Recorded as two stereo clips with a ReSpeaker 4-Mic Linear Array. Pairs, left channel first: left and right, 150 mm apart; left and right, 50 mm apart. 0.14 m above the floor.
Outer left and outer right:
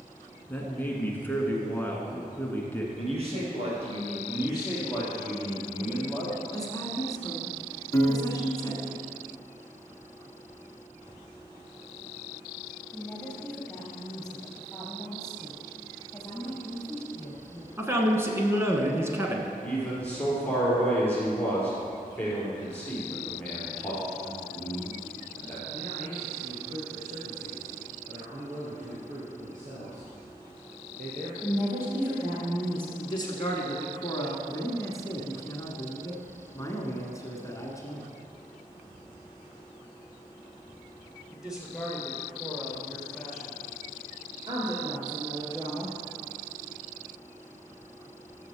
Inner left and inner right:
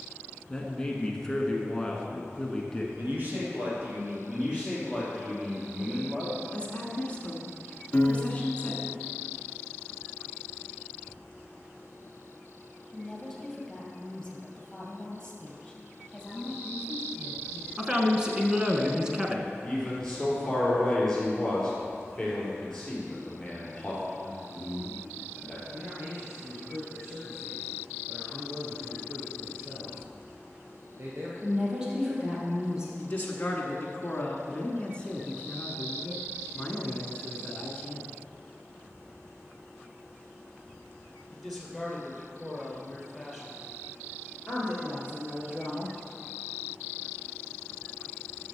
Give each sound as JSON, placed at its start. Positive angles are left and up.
{"t": 0.5, "sound": "a man speaking", "side_deg": 15, "distance_m": 1.3}
{"t": 3.0, "sound": "a man speaking", "side_deg": -40, "distance_m": 3.5}
{"t": 4.3, "sound": "a man speaking", "side_deg": -20, "distance_m": 3.0}
{"t": 6.5, "sound": "a woman speaking", "side_deg": 25, "distance_m": 1.3}
{"t": 7.9, "sound": "a piano", "side_deg": 20, "distance_m": 1.4}
{"t": 12.9, "sound": "a woman speaking", "side_deg": 5, "distance_m": 2.5}
{"t": 17.8, "sound": "a man speaking", "side_deg": -15, "distance_m": 1.1}
{"t": 19.6, "sound": "a man speaking", "side_deg": 10, "distance_m": 3.5}
{"t": 25.7, "sound": "a man speaking", "side_deg": -60, "distance_m": 2.0}
{"t": 31.4, "sound": "a woman speaking", "side_deg": -15, "distance_m": 3.5}
{"t": 33.0, "sound": "a man speaking", "side_deg": 30, "distance_m": 1.1}
{"t": 34.5, "sound": "a man speaking", "side_deg": 20, "distance_m": 1.2}
{"t": 41.3, "sound": "a man speaking", "side_deg": -5, "distance_m": 3.0}
{"t": 44.5, "sound": "a woman speaking", "side_deg": -25, "distance_m": 2.5}